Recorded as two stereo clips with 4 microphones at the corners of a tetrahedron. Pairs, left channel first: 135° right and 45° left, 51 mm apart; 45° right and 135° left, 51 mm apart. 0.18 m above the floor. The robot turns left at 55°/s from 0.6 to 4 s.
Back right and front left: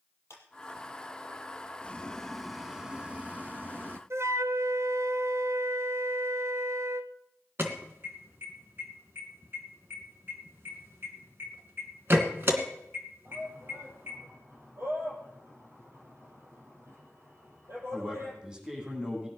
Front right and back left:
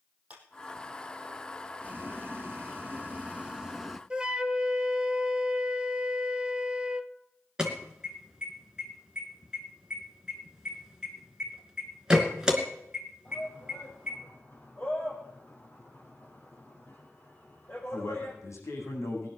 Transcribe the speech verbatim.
However, this gave her no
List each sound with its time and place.
0.3 s a clap: 160° right, 4.5 m
1.8 s boiling: 170° left, 0.7 m; by 4.0 s 50° left, 0.7 m
4.1 s a flute: 65° left, 0.9 m
7.6 s an alarm: 65° left, 2.5 m
13.2 s a shout: 15° left, 7 m
17.9 s a man speaking: 25° right, 8.5 m